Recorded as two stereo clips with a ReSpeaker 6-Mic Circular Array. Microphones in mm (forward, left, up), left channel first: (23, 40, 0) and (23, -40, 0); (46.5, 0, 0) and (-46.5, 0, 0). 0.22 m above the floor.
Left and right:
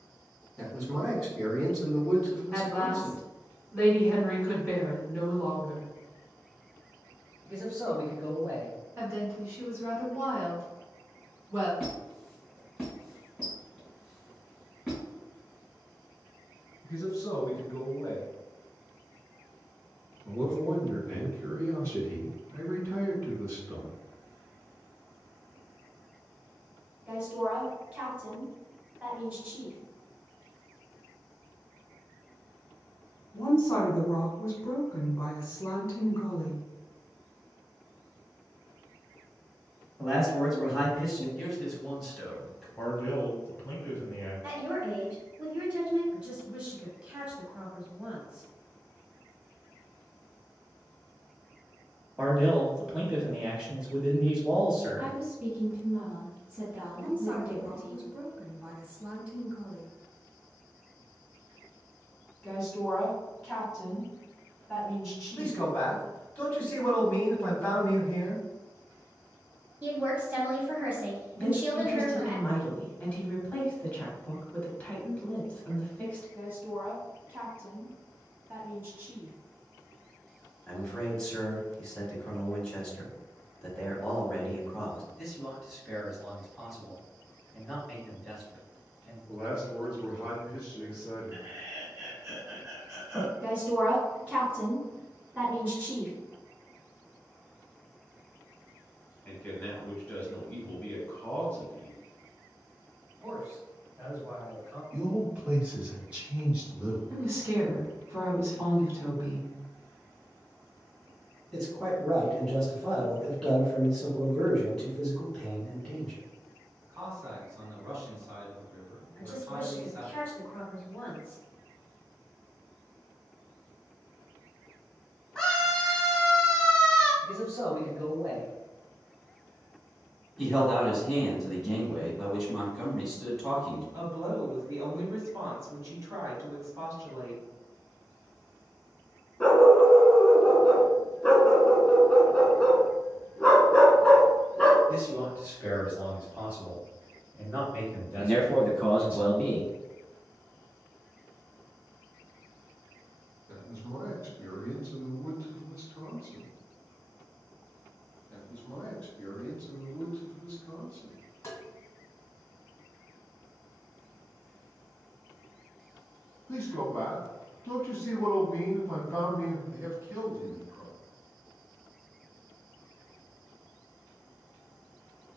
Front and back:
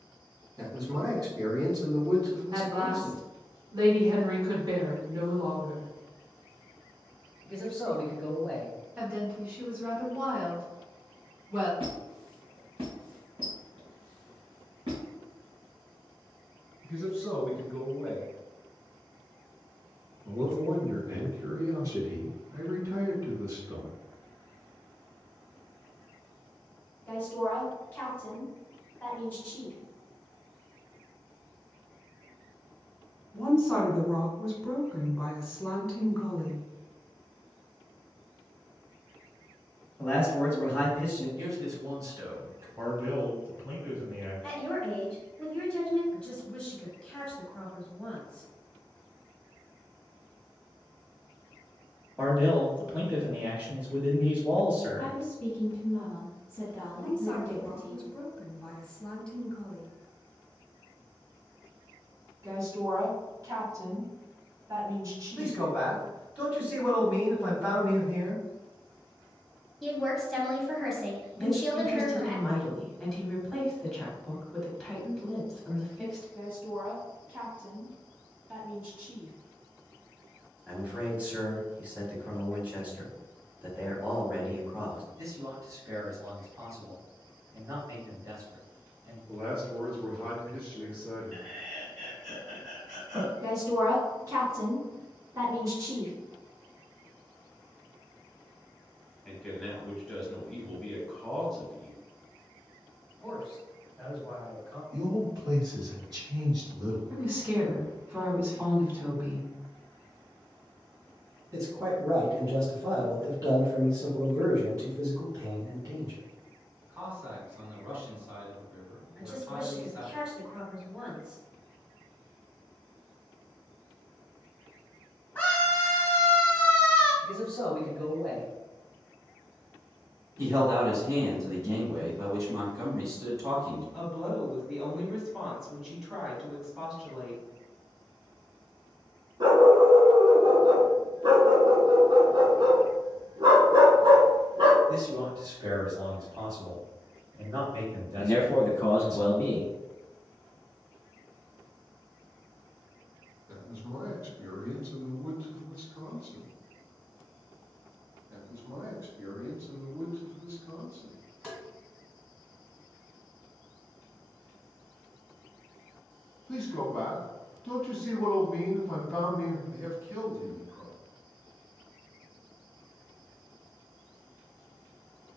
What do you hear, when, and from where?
0.6 s a man speaking: 175° right, 1.9 m
2.5 s a woman speaking: 160° right, 1.7 m
7.5 s a man speaking: 90° right, 1.1 m
9.0 s a woman speaking: 120° right, 1.8 m
11.8 s a squeak: straight behind, 1.9 m
16.8 s a man speaking: 95° left, 1.2 m
20.2 s a man speaking: 135° right, 2.0 m
27.1 s a woman speaking: 45° right, 1.3 m
33.3 s a woman speaking: 65° left, 1.2 m
40.0 s a man speaking: 10° right, 1.4 m
41.4 s a man speaking: 175° left, 1.2 m
42.8 s a man speaking: 130° left, 1.2 m
44.4 s a woman speaking: 75° right, 1.0 m
46.1 s a woman speaking: 60° right, 0.9 m
52.2 s a man speaking: 150° right, 1.1 m
55.0 s a woman speaking: 30° right, 1.7 m
57.0 s a woman speaking: 65° right, 1.0 m
62.4 s a woman speaking: straight behind, 1.4 m
65.4 s a man speaking: 130° left, 1.5 m
69.8 s a woman speaking: 90° right, 1.0 m
71.3 s a woman speaking: 80° left, 1.0 m
76.3 s a woman speaking: 125° right, 1.1 m
80.7 s a man speaking: 145° left, 1.0 m
85.2 s a man speaking: straight behind, 1.2 m
89.3 s a man speaking: 130° right, 1.2 m
91.3 s laughter: 95° right, 1.6 m
93.4 s a woman speaking: 150° right, 1.8 m
99.2 s a man speaking: 75° left, 1.0 m
103.2 s a man speaking: 85° right, 1.7 m
104.9 s a man speaking: 160° right, 1.7 m
107.1 s a woman speaking: 130° right, 1.7 m
111.5 s a man speaking: 170° left, 1.5 m
116.8 s a man speaking: 120° right, 1.3 m
119.2 s a woman speaking: 105° left, 1.1 m
125.3 s a scream: 25° left, 1.3 m
127.2 s a man speaking: 80° right, 1.4 m
130.4 s a man speaking: straight behind, 1.2 m
133.9 s a woman speaking: 100° right, 1.4 m
139.4 s a dog barking: 165° left, 0.6 m
144.9 s a man speaking: 150° right, 2.0 m
148.2 s a man speaking: 15° left, 1.1 m
153.5 s a man speaking: 130° right, 1.7 m
158.3 s a man speaking: 150° left, 1.4 m
161.4 s tapping: 80° left, 1.5 m
166.5 s a man speaking: 65° left, 1.6 m
169.7 s a man speaking: 130° right, 1.3 m